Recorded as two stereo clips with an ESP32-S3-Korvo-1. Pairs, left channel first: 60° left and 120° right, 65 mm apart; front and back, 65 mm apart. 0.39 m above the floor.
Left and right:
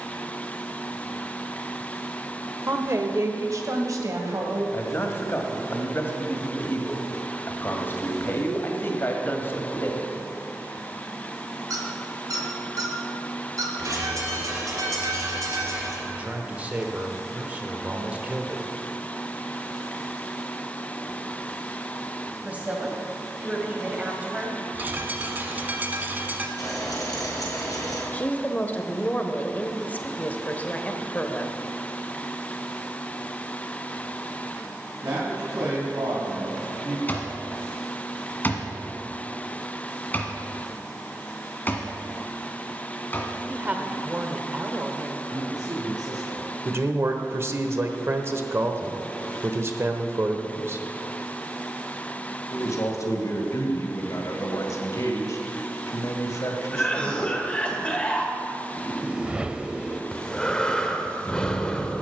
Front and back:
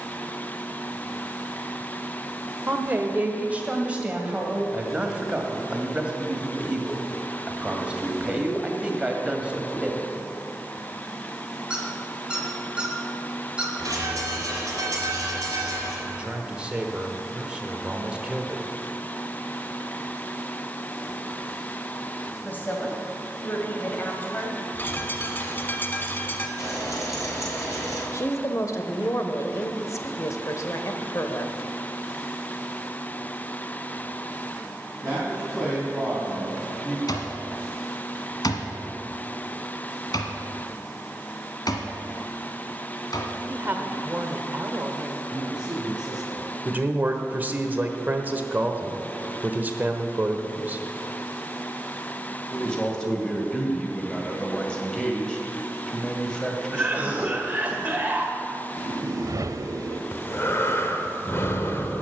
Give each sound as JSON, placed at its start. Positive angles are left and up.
{"t": 2.7, "sound": "a woman speaking", "azimuth_deg": -135, "distance_m": 1.2}
{"t": 4.7, "sound": "a man speaking", "azimuth_deg": 110, "distance_m": 1.8}
{"t": 11.7, "sound": "a squeak", "azimuth_deg": -105, "distance_m": 2.0}
{"t": 13.8, "sound": "a bird", "azimuth_deg": -145, "distance_m": 4.5}
{"t": 16.0, "sound": "a man speaking", "azimuth_deg": -135, "distance_m": 1.3}
{"t": 22.4, "sound": "a woman speaking", "azimuth_deg": -55, "distance_m": 2.5}
{"t": 24.7, "sound": "a bird", "azimuth_deg": -60, "distance_m": 1.1}
{"t": 26.6, "sound": "frying", "azimuth_deg": 40, "distance_m": 5.0}
{"t": 28.1, "sound": "a woman speaking", "azimuth_deg": 5, "distance_m": 1.1}
{"t": 35.0, "sound": "a man speaking", "azimuth_deg": -95, "distance_m": 3.0}
{"t": 37.1, "sound": "an alarm clock", "azimuth_deg": 0, "distance_m": 1.7}
{"t": 43.5, "sound": "a woman speaking", "azimuth_deg": -160, "distance_m": 1.6}
{"t": 45.3, "sound": "a man speaking", "azimuth_deg": -105, "distance_m": 5.5}
{"t": 46.6, "sound": "a man speaking", "azimuth_deg": -130, "distance_m": 1.2}
{"t": 52.5, "sound": "a man speaking", "azimuth_deg": 75, "distance_m": 2.0}
{"t": 56.7, "sound": "a cough", "azimuth_deg": 125, "distance_m": 1.8}
{"t": 58.8, "sound": "a whoosh", "azimuth_deg": 165, "distance_m": 0.7}
{"t": 60.1, "sound": "breathing", "azimuth_deg": -10, "distance_m": 1.0}